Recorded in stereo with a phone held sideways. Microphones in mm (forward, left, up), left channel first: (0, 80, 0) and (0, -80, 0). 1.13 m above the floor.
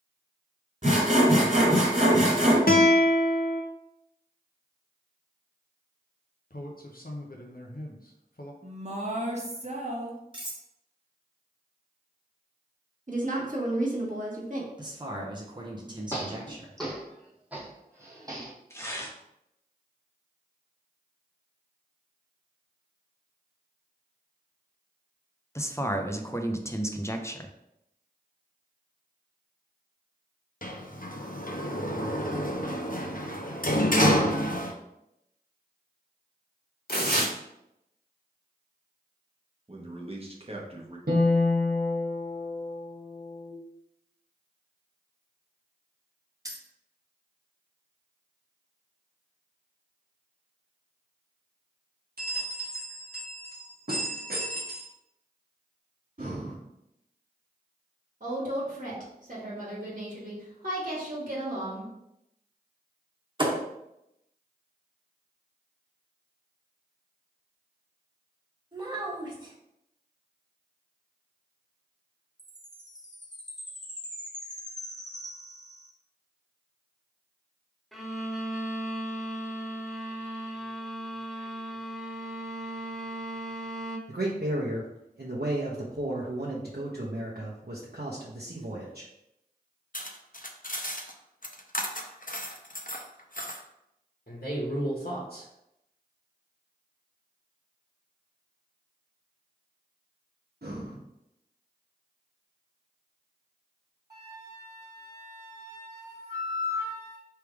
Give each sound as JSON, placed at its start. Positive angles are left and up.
{"t": 0.8, "sound": "sawing", "side_deg": -50, "distance_m": 2.5}
{"t": 2.7, "sound": "a guitar", "side_deg": 65, "distance_m": 0.7}
{"t": 6.5, "sound": "a man speaking", "side_deg": 65, "distance_m": 0.7}
{"t": 8.6, "sound": "a woman speaking", "side_deg": -45, "distance_m": 1.2}
{"t": 10.3, "sound": "cutlery clinking", "side_deg": -30, "distance_m": 1.2}
{"t": 13.1, "sound": "a woman speaking", "side_deg": -55, "distance_m": 1.5}
{"t": 14.8, "sound": "a man speaking", "side_deg": -30, "distance_m": 1.0}
{"t": 16.1, "sound": "footsteps", "side_deg": 15, "distance_m": 2.0}
{"t": 18.7, "sound": "tearing paper", "side_deg": 15, "distance_m": 0.9}
{"t": 25.6, "sound": "a man speaking", "side_deg": 15, "distance_m": 0.5}
{"t": 30.6, "sound": "a sliding door", "side_deg": 60, "distance_m": 0.6}
{"t": 36.9, "sound": "tearing paper", "side_deg": 70, "distance_m": 1.4}
{"t": 39.7, "sound": "a man speaking", "side_deg": -40, "distance_m": 1.1}
{"t": 41.1, "sound": "a guitar", "side_deg": -75, "distance_m": 1.4}
{"t": 46.5, "sound": "keys jangling", "side_deg": -20, "distance_m": 1.0}
{"t": 52.2, "sound": "a bell", "side_deg": -70, "distance_m": 1.3}
{"t": 56.2, "sound": "breathing", "side_deg": -65, "distance_m": 1.9}
{"t": 58.2, "sound": "a woman speaking", "side_deg": -55, "distance_m": 1.8}
{"t": 63.4, "sound": "a thud", "side_deg": -30, "distance_m": 0.7}
{"t": 68.7, "sound": "a child speaking", "side_deg": -25, "distance_m": 1.5}
{"t": 72.4, "sound": "a chime", "side_deg": 50, "distance_m": 0.8}
{"t": 77.9, "sound": "a violin", "side_deg": 0, "distance_m": 0.5}
{"t": 84.1, "sound": "a man speaking", "side_deg": -80, "distance_m": 0.9}
{"t": 89.9, "sound": "cutlery clinking", "side_deg": 60, "distance_m": 0.6}
{"t": 94.3, "sound": "a man speaking", "side_deg": 65, "distance_m": 1.4}
{"t": 100.6, "sound": "breathing", "side_deg": -85, "distance_m": 1.0}
{"t": 104.1, "sound": "a flute", "side_deg": -20, "distance_m": 1.8}